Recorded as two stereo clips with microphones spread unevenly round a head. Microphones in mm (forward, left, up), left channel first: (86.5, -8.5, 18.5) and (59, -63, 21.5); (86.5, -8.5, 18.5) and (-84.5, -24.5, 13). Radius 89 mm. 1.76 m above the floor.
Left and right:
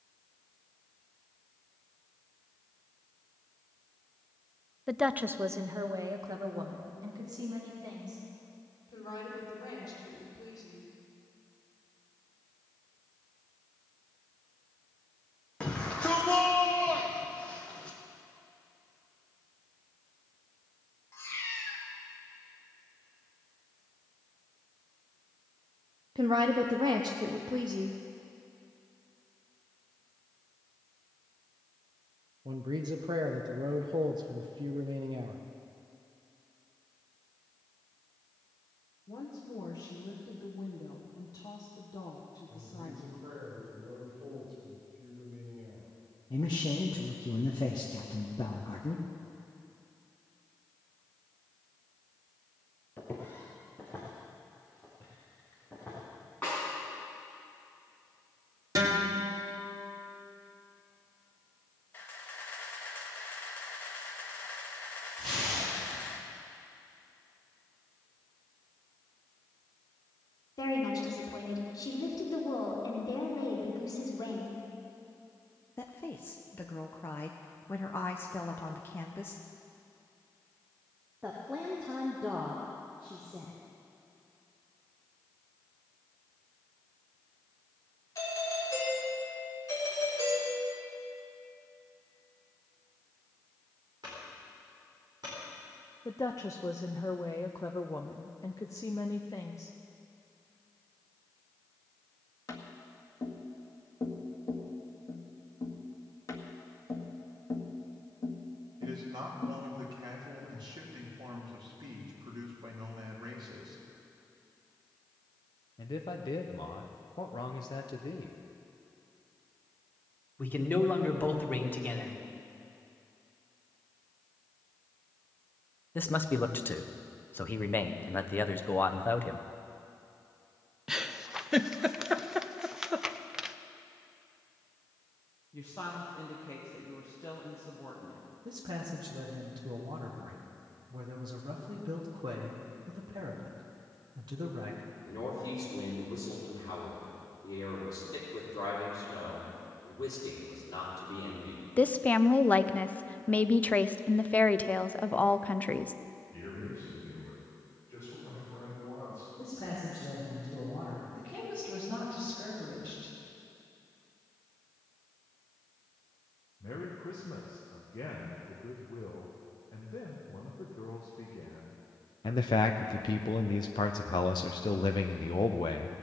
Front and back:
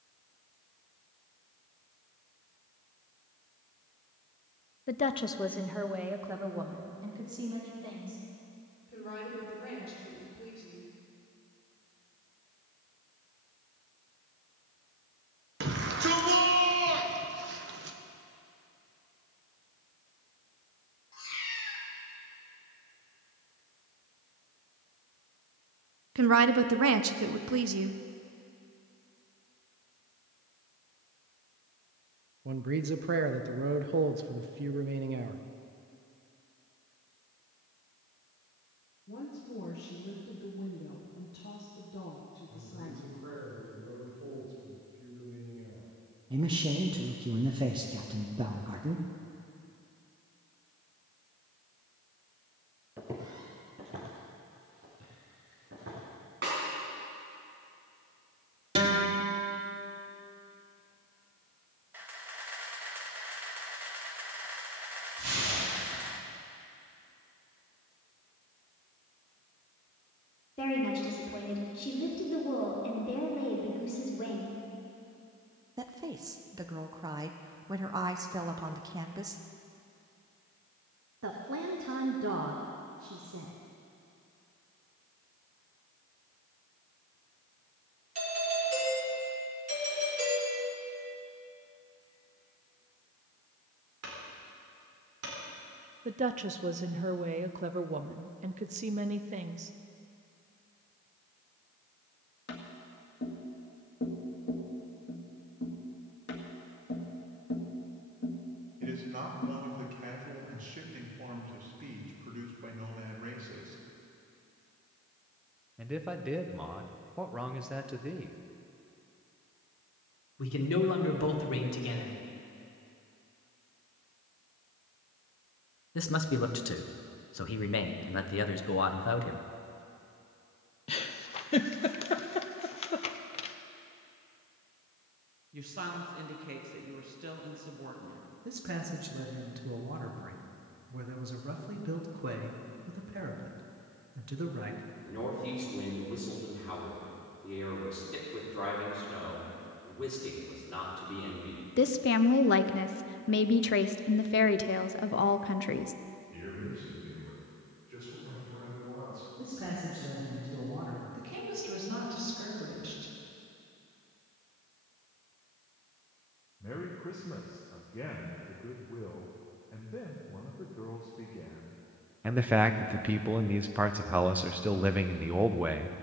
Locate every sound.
4.9 s a woman speaking: 30° right, 0.6 m; by 8.2 s 110° right, 2.5 m
8.9 s a woman speaking: 65° left, 4 m
15.6 s a shout: 150° left, 1.4 m
21.1 s a cat meowing: 55° left, 1.7 m
26.1 s a woman speaking: 170° right, 0.6 m
32.5 s a man speaking: 140° right, 0.7 m
39.1 s a woman speaking: 45° left, 1.4 m
42.5 s a man speaking: 160° right, 4.5 m
46.3 s a man speaking: 120° left, 0.7 m
53.0 s footsteps: 110° left, 2.0 m; by 56.0 s 145° left, 5 m
56.4 s a snare drum: 145° left, 5.5 m
58.8 s a guitar: 115° right, 2.0 m
61.9 s a camera shutter: 110° left, 1.1 m
65.2 s tearing paper: straight behind, 5 m
70.6 s a woman speaking: 65° left, 4 m
75.8 s a woman speaking: 120° left, 0.7 m
81.2 s a woman speaking: 165° left, 1.1 m
88.2 s a doorbell: 130° left, 6 m
94.0 s a clunk: 175° left, 4 m
96.0 s a woman speaking: 130° left, 0.6 m
102.5 s tapping: 35° left, 1.9 m
108.8 s a man speaking: 125° right, 2.5 m
115.8 s a man speaking: 100° left, 0.8 m
120.4 s a man speaking: straight ahead, 1.7 m
126.0 s a man speaking: 5° left, 0.9 m
130.9 s a giggle: 40° right, 0.6 m
135.5 s a woman speaking: 135° left, 1.4 m
138.4 s a man speaking: 140° right, 1.6 m
145.1 s a man speaking: 90° left, 4 m
151.8 s a woman speaking: straight ahead, 0.6 m
156.3 s a man speaking: 140° left, 5.5 m
159.4 s a man speaking: 120° left, 4 m
161.1 s a woman speaking: 165° left, 3.5 m
166.6 s a man speaking: 80° left, 1.2 m
172.2 s a man speaking: 105° left, 0.6 m